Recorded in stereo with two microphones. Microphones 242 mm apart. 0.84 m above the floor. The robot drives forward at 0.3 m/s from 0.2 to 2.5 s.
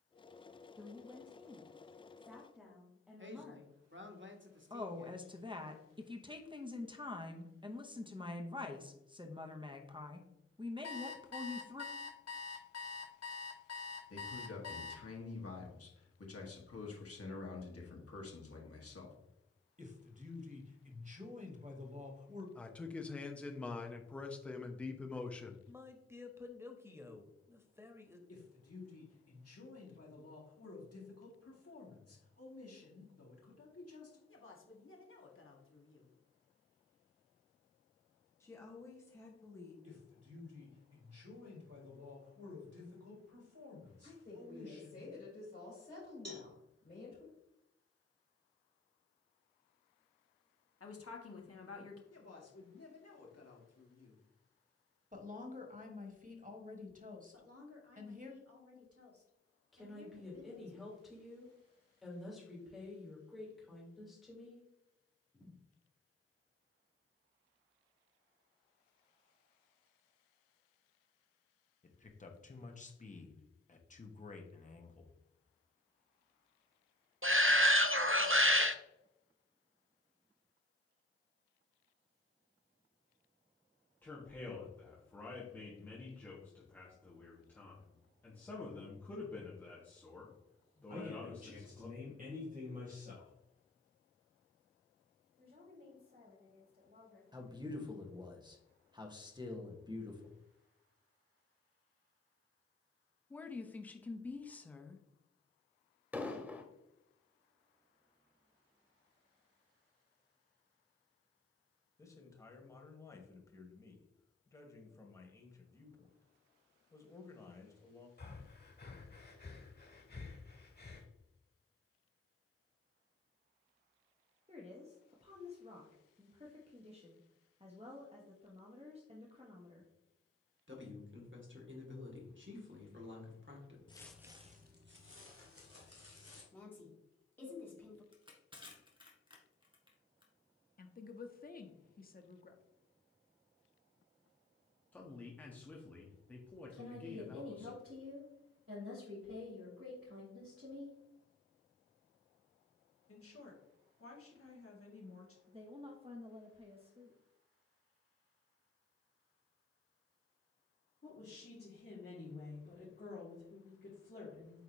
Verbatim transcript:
So he went in, sat down, and remarked. Brown glanced at the steam. Oh, as to that, if you take things in time and listen to my advice, said Mother Magpie, we may yet pull you through. They put it up in tiny vials, which I suppose were sent around to different persons like myself. If the duty enjoined by the law were... I took his hands in mine and pressed them in deep emotion. My dear Pinocchio, the fairy... If the duty enjoined by the law were of difficult performance, omission, though it could not be just... Your boss would never know it got out through you. She always had believed... If the duty enjoined by the law were of difficult performance, I think omission. We may say that it is all settled now, mayn't we? I was talking with him about your... Your boss would never know what got out through you. But longer I my feet already toast. But longer I and my here... feet already toast. Can I be of any help to you, and thus repay your great kindness to me? It picked up too much speed at too great an angle. Turned pale at that, for I had made many jokes to pass the weary time, and some of them could have been of that sort, though I, I had not a chance to name anything myself. Jean remained silent an instant longer. How beautiful it was, how still and beautiful. Where do you think she can be, sir? This entire modern life, it appeared to me, judging from my ancient viewpoint, was organized along... Here it is, upon this rock, in perfect condition, as well as the thermometers and the chronometer. W confessed her inability, chiefly from lack of practice. Nancy, isn't this painful? Can't think of a thing, he said regretfully. Suddenly and swiftly, they poured from the gate of Can I be of any help to you, and thus repay your great kindness to me? In short, why should I have any more to... They will not find the letter pay us sweet. What was she to him anyway, but a girl with whom he could flirt and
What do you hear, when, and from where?
0.8 s a woman speaking: 5° right (ahead or behind), 0.7 m
3.2 s a man speaking: 50° right (ahead or behind), 1.0 m
4.7 s a woman speaking: 20° right (ahead or behind), 0.7 m
10.8 s an alarm clock: 80° left, 0.8 m
14.1 s a man speaking: 65° left (ahead or behind), 1.6 m
19.8 s a man speaking: 30° right (ahead or behind), 1.2 m
22.6 s a man speaking: 5° left (ahead or behind), 0.8 m
25.7 s a man speaking: 10° right (ahead or behind), 1.0 m
28.3 s a man speaking: 70° left (ahead or behind), 2.5 m
34.3 s a woman speaking: 50° left (ahead or behind), 1.7 m
38.4 s a woman speaking: 10° left (ahead or behind), 1.2 m
39.8 s a man speaking: 75° right (ahead or behind), 3.5 m
44.0 s a woman speaking: 35° left (ahead or behind), 3.5 m
46.2 s a cowbell: 85° right, 0.8 m
50.8 s a woman speaking: 65° left (ahead or behind), 1.5 m
52.1 s a woman speaking: 75° left (ahead or behind), 1.9 m
55.1 s a woman speaking: 30° right (ahead or behind), 1.3 m
57.3 s a woman speaking: 65° right (ahead or behind), 2 m
59.7 s a woman speaking: centre (ahead or behind), 3.5 m
65.3 s a thud: 5° right (ahead or behind), 3 m
71.8 s a man speaking: 30° left (ahead or behind), 1.0 m
77.2 s a shout: 55° right (ahead or behind), 0.6 m
84.0 s a man speaking: 10° left (ahead or behind), 1.5 m
90.9 s a man speaking: 30° right (ahead or behind), 1.5 m
95.4 s a woman speaking: 40° right (ahead or behind), 3.5 m
97.3 s a man speaking: 15° right (ahead or behind), 1.1 m
103.3 s a woman speaking: 5° left (ahead or behind), 0.7 m
106.1 s an explosion: 5° right (ahead or behind), 0.9 m
112.0 s a man speaking: 10° left (ahead or behind), 1.3 m
118.2 s breathing: 40° left (ahead or behind), 1.2 m
124.5 s a woman speaking: 25° right (ahead or behind), 1.1 m
130.7 s a man speaking: 50° right (ahead or behind), 2 m
133.9 s footsteps: 20° left (ahead or behind), 0.9 m; by 136.4 s 70° right (ahead or behind), 3 m
136.5 s a woman speaking: 5° left (ahead or behind), 2 m
138.1 s crushing: 20° right (ahead or behind), 1.5 m
140.8 s a woman speaking: 35° left (ahead or behind), 0.8 m
144.9 s a man speaking: 5° left (ahead or behind), 1.1 m
146.7 s a woman speaking: 60° right (ahead or behind), 3.5 m
153.1 s a woman speaking: 60° left (ahead or behind), 2.0 m
155.5 s a woman speaking: 20° right (ahead or behind), 0.8 m
161.0 s a woman speaking: 40° left (ahead or behind), 2 m